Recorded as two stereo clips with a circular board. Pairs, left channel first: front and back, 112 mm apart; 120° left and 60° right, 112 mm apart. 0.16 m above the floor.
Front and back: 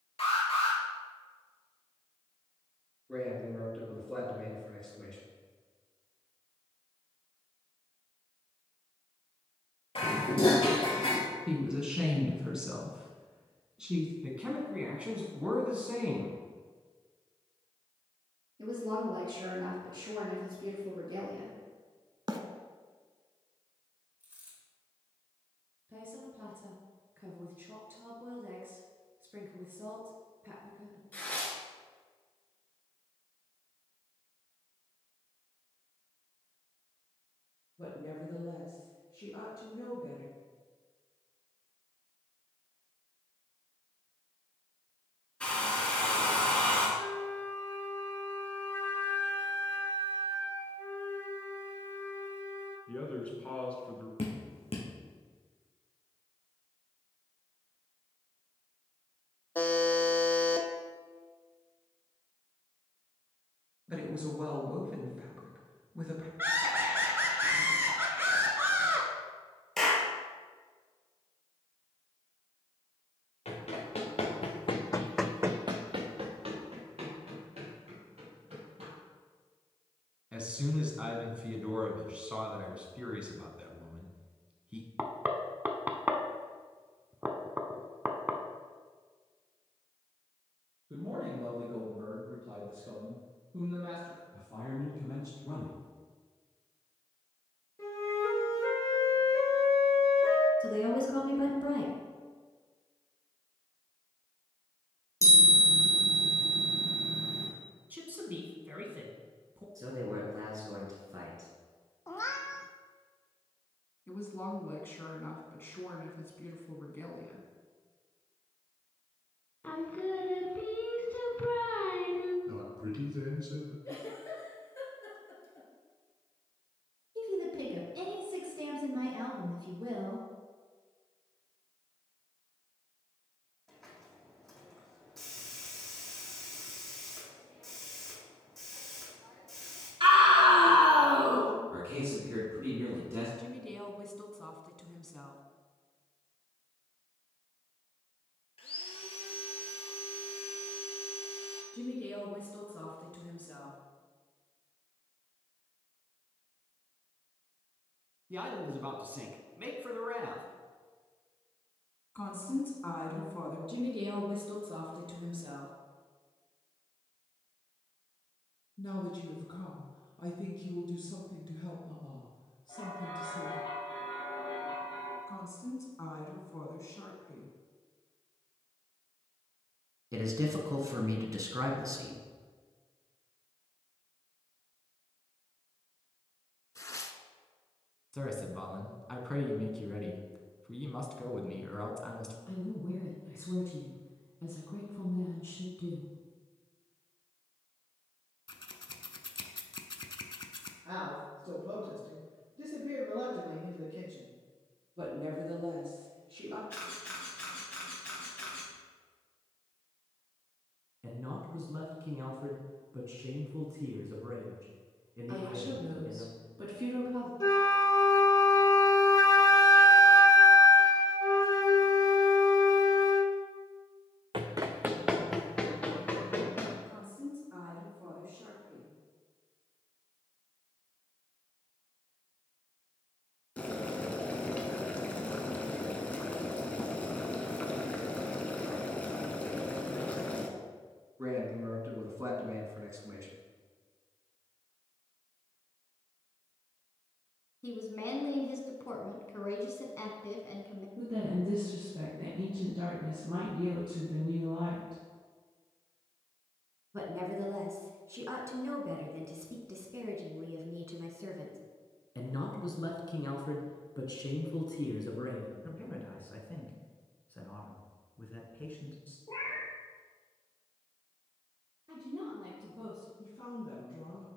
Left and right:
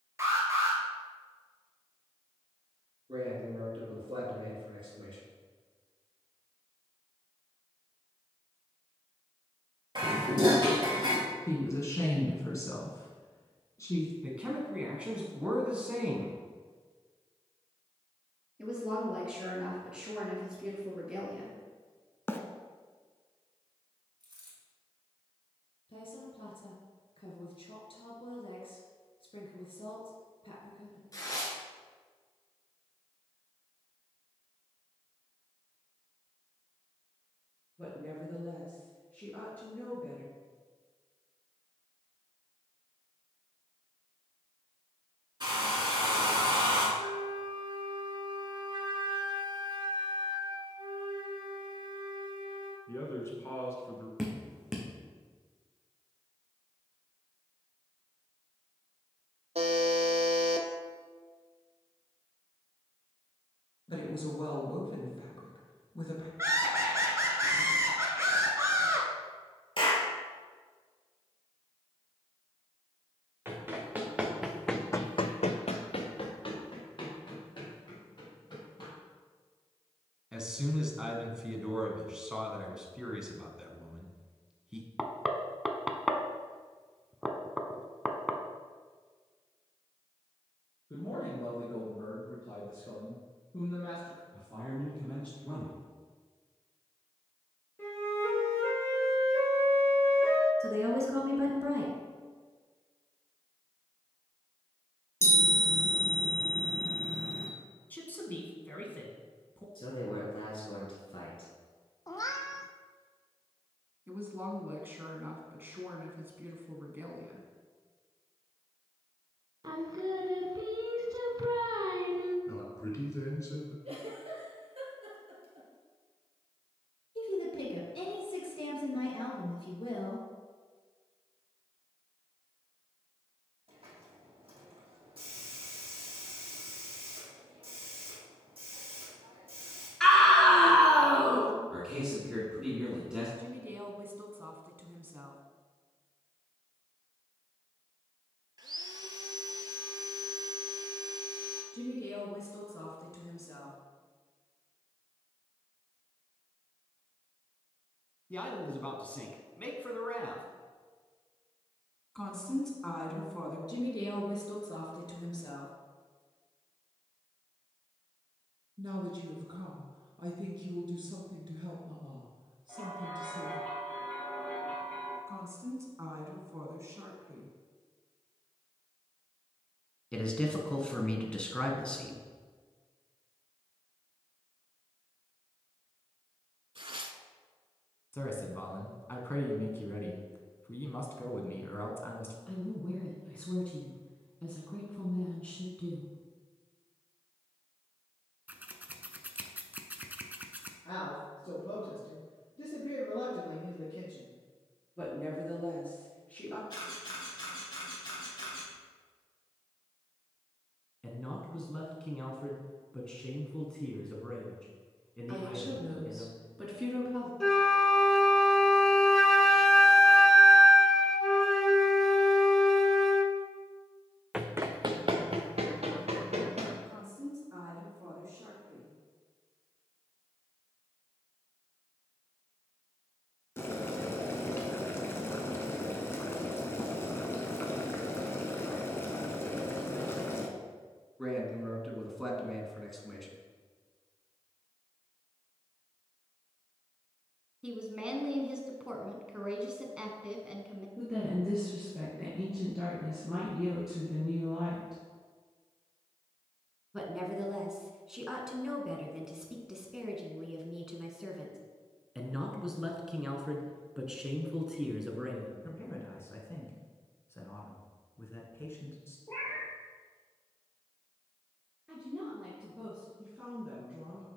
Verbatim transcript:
Reacting relative to the flat demand for excavation. She was ashamed of herself. She The chemic reactions were the same. It was long like Sure Enough, but Sure Enough is Beautiful Regalia. Place on a platter, cover with chopped hard-boiled eggs, sprinkle with salt, paprika, and... But nevertheless, she ought to know better. The others paused for the... But it was a well-woven fabric, with a... As soon as Ivan Fyodorovich saw that I was furious about that woman, he... Good morning, lovely Goldberg, replied the scullion, whom the master... The firemen commenced running. So they always call me Button Bright. Chips of beef, very thin. So they were at last going to fight. It was long like Sure Enough, but shorn of his beautiful regalia. I'm gonna be so bright. Not pretty then, said the... Give you the pick of any six stamps in my album, if you will. Our case appeared pretty nearly death. Jimmie Dale whistled softly to himself. Jimmie Dale whistled softly to himself. The island is about to sink. Make for the raft. Constance eyed her father. Jimmie Dale whistled softly to himself. Now that you have come, I think you will do something to help Mama. Something to save. Constance eyed her father sharply. It is difficult for me to describe the scene. Sir, said Balin, I pray you make you ready, for ye must go with me, or else I must... I will wear it, I swear to you, as a grateful man should do. Alf, still protesting, disappeared reluctantly into the kitchen. But nevertheless, she ought... And naught was left King Alfred but shameful tears of rage. In the I shall notice, the... but funeral pub... Constance eyed her father sharply. Rand interrupted with a flat demand for an exclamation. He was manly in his deportment, courageous and active, and committed. That in this respect, the ancient darkness might yield to the new light. But nevertheless, she ought to know better than to speak disparagingly of me to my servants. And naught was left King Alfred but shameful tears of rage. Her paradise, I think, said Autumn, with that patient... I do not like to boast. We found them, Draw.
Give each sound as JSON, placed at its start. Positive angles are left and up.
{"t": 0.2, "sound": "an alarm", "azimuth_deg": 0, "distance_m": 2.0}
{"t": 3.1, "sound": "a man speaking", "azimuth_deg": -90, "distance_m": 3.0}
{"t": 9.9, "sound": "dishes clattering", "azimuth_deg": -25, "distance_m": 2.5}
{"t": 11.5, "sound": "a woman speaking", "azimuth_deg": 105, "distance_m": 1.4}
{"t": 14.2, "sound": "a man speaking", "azimuth_deg": -120, "distance_m": 1.1}
{"t": 18.6, "sound": "a woman speaking", "azimuth_deg": -140, "distance_m": 3.0}
{"t": 22.3, "sound": "a bird", "azimuth_deg": 180, "distance_m": 0.6}
{"t": 24.2, "sound": "a dropped coin", "azimuth_deg": -110, "distance_m": 3.0}
{"t": 25.9, "sound": "a woman speaking", "azimuth_deg": 115, "distance_m": 1.9}
{"t": 31.1, "sound": "tearing paper", "azimuth_deg": 70, "distance_m": 1.7}
{"t": 37.8, "sound": "a woman speaking", "azimuth_deg": 50, "distance_m": 2.5}
{"t": 45.4, "sound": "a hair dryer", "azimuth_deg": -75, "distance_m": 2.5}
{"t": 47.0, "sound": "a flute", "azimuth_deg": -65, "distance_m": 0.9}
{"t": 52.9, "sound": "a man speaking", "azimuth_deg": 70, "distance_m": 1.6}
{"t": 54.2, "sound": "dripping", "azimuth_deg": 25, "distance_m": 1.8}
{"t": 59.5, "sound": "a buzzer", "azimuth_deg": -70, "distance_m": 0.9}
{"t": 63.9, "sound": "a woman speaking", "azimuth_deg": 105, "distance_m": 2.5}
{"t": 66.4, "sound": "laughter", "azimuth_deg": -115, "distance_m": 1.7}
{"t": 69.8, "sound": "a clap", "azimuth_deg": 85, "distance_m": 2.5}
{"t": 73.5, "sound": "running footsteps", "azimuth_deg": 10, "distance_m": 2.5}
{"t": 80.3, "sound": "a man speaking", "azimuth_deg": -130, "distance_m": 1.2}
{"t": 85.0, "sound": "knocking", "azimuth_deg": -150, "distance_m": 0.7}
{"t": 90.9, "sound": "a man speaking", "azimuth_deg": 155, "distance_m": 2.0}
{"t": 94.3, "sound": "a man speaking", "azimuth_deg": 50, "distance_m": 2.5}
{"t": 97.8, "sound": "a flute", "azimuth_deg": 55, "distance_m": 2.0}
{"t": 100.6, "sound": "a woman speaking", "azimuth_deg": -5, "distance_m": 1.8}
{"t": 105.2, "sound": "a chime", "azimuth_deg": 55, "distance_m": 2.5}
{"t": 107.9, "sound": "a man speaking", "azimuth_deg": 150, "distance_m": 1.3}
{"t": 109.8, "sound": "a man speaking", "azimuth_deg": 130, "distance_m": 1.7}
{"t": 112.1, "sound": "a cat meowing", "azimuth_deg": 65, "distance_m": 0.8}
{"t": 114.1, "sound": "a woman speaking", "azimuth_deg": -30, "distance_m": 1.2}
{"t": 119.6, "sound": "singing", "azimuth_deg": -65, "distance_m": 0.6}
{"t": 122.5, "sound": "a man speaking", "azimuth_deg": 160, "distance_m": 2.5}
{"t": 123.8, "sound": "a giggle", "azimuth_deg": -60, "distance_m": 2.0}
{"t": 127.2, "sound": "a woman speaking", "azimuth_deg": 140, "distance_m": 2.5}
{"t": 133.7, "sound": "a hiss", "azimuth_deg": -85, "distance_m": 2.5}
{"t": 140.0, "sound": "a scream", "azimuth_deg": -155, "distance_m": 2.0}
{"t": 141.7, "sound": "a man speaking", "azimuth_deg": -140, "distance_m": 2.0}
{"t": 143.4, "sound": "a woman speaking", "azimuth_deg": -80, "distance_m": 1.0}
{"t": 148.6, "sound": "sawing", "azimuth_deg": -15, "distance_m": 0.9}
{"t": 151.7, "sound": "a woman speaking", "azimuth_deg": 70, "distance_m": 2.0}
{"t": 158.3, "sound": "a man speaking", "azimuth_deg": 160, "distance_m": 1.0}
{"t": 162.2, "sound": "a woman speaking", "azimuth_deg": 40, "distance_m": 1.7}
{"t": 163.7, "sound": "a woman speaking", "azimuth_deg": 160, "distance_m": 2.0}
{"t": 168.8, "sound": "a woman speaking", "azimuth_deg": -30, "distance_m": 2.0}
{"t": 172.7, "sound": "a bell", "azimuth_deg": 45, "distance_m": 1.9}
{"t": 175.3, "sound": "a woman speaking", "azimuth_deg": -25, "distance_m": 1.4}
{"t": 180.1, "sound": "a man speaking", "azimuth_deg": -170, "distance_m": 1.3}
{"t": 186.8, "sound": "tearing paper", "azimuth_deg": -50, "distance_m": 0.5}
{"t": 188.1, "sound": "a man speaking", "azimuth_deg": 80, "distance_m": 1.1}
{"t": 192.5, "sound": "a woman speaking", "azimuth_deg": 50, "distance_m": 1.4}
{"t": 198.5, "sound": "scissors", "azimuth_deg": 10, "distance_m": 0.5}
{"t": 200.8, "sound": "a man speaking", "azimuth_deg": 150, "distance_m": 2.5}
{"t": 205.0, "sound": "a woman speaking", "azimuth_deg": -165, "distance_m": 3.0}
{"t": 206.7, "sound": "a camera shutter", "azimuth_deg": 70, "distance_m": 3.5}
{"t": 211.0, "sound": "a man speaking", "azimuth_deg": -165, "distance_m": 1.2}
{"t": 215.3, "sound": "a woman speaking", "azimuth_deg": -145, "distance_m": 2.5}
{"t": 217.4, "sound": "a flute", "azimuth_deg": 35, "distance_m": 0.6}
{"t": 224.3, "sound": "running footsteps", "azimuth_deg": -145, "distance_m": 0.8}
{"t": 226.9, "sound": "a woman speaking", "azimuth_deg": -115, "distance_m": 2.5}
{"t": 233.6, "sound": "boiling", "azimuth_deg": 70, "distance_m": 1.0}
{"t": 241.2, "sound": "a man speaking", "azimuth_deg": -150, "distance_m": 1.7}
{"t": 247.6, "sound": "a woman speaking", "azimuth_deg": 10, "distance_m": 1.1}
{"t": 251.0, "sound": "a woman speaking", "azimuth_deg": -145, "distance_m": 2.0}
{"t": 256.9, "sound": "a woman speaking", "azimuth_deg": -140, "distance_m": 1.5}
{"t": 262.1, "sound": "a man speaking", "azimuth_deg": 20, "distance_m": 1.3}
{"t": 265.6, "sound": "a man speaking", "azimuth_deg": 65, "distance_m": 1.4}
{"t": 269.3, "sound": "a cat meowing", "azimuth_deg": 55, "distance_m": 1.6}
{"t": 271.9, "sound": "a woman speaking", "azimuth_deg": -140, "distance_m": 2.0}
{"t": 273.2, "sound": "a woman speaking", "azimuth_deg": 10, "distance_m": 1.8}